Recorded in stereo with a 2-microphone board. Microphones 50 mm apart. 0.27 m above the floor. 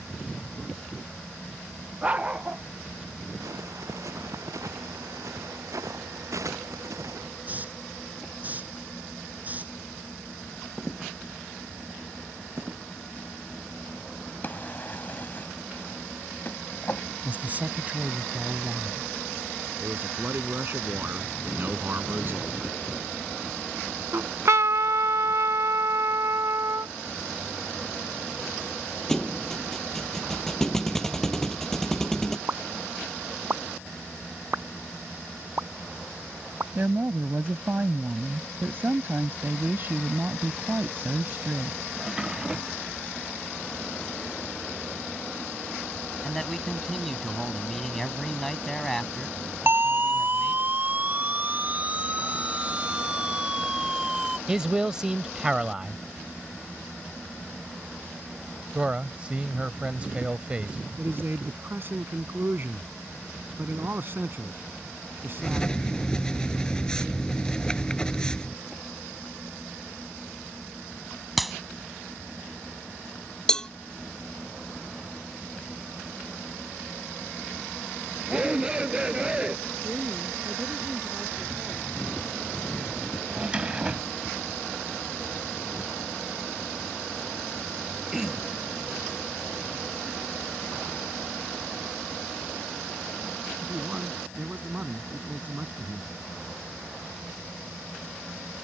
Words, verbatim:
As the Secretary recalls on, there was a flooding rush of water, but no harm resulted. Their mother was a fine woman, but sometimes they wished she would not be quite so strict. And that we continue to hold a meeting every night thereafter until we have made... His will seemed paralyzed. Dora, seeing her friend's pale face. It is a depressing conclusion, but in all essentials, the sad. Dear me, I didn't mean to knock your head. If he won, there was the money, which meant so much to him.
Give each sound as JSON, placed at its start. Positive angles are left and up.
{"t": 2.0, "sound": "a dog barking", "side_deg": -25}
{"t": 3.4, "sound": "footsteps", "side_deg": -90}
{"t": 7.5, "sound": "a hiss", "side_deg": -30}
{"t": 10.8, "sound": "footsteps", "side_deg": 5}
{"t": 14.4, "sound": "a drawer", "side_deg": 40}
{"t": 17.2, "sound": "a man speaking", "side_deg": -35}
{"t": 19.8, "sound": "a man speaking", "side_deg": -45}
{"t": 24.1, "sound": "a trumpet", "side_deg": -75}
{"t": 29.1, "sound": "a thud", "side_deg": 10}
{"t": 32.5, "sound": "a pop", "side_deg": -40}
{"t": 36.8, "sound": "a woman speaking", "side_deg": -45}
{"t": 41.9, "sound": "a drawer", "side_deg": -15}
{"t": 46.2, "sound": "a man speaking", "side_deg": 5}
{"t": 49.7, "sound": "a siren", "side_deg": -45}
{"t": 54.5, "sound": "a man speaking", "side_deg": -15}
{"t": 58.8, "sound": "a man speaking", "side_deg": -20}
{"t": 61.0, "sound": "a man speaking", "side_deg": -45}
{"t": 65.4, "sound": "writing", "side_deg": 15}
{"t": 71.4, "sound": "a clap", "side_deg": 0}
{"t": 73.5, "sound": "a cowbell", "side_deg": 15}
{"t": 78.3, "sound": "a shout", "side_deg": -20}
{"t": 79.8, "sound": "a woman speaking", "side_deg": -45}
{"t": 83.3, "sound": "a drawer", "side_deg": -20}
{"t": 88.1, "sound": "throat clearing", "side_deg": -10}
{"t": 93.6, "sound": "a man speaking", "side_deg": -35}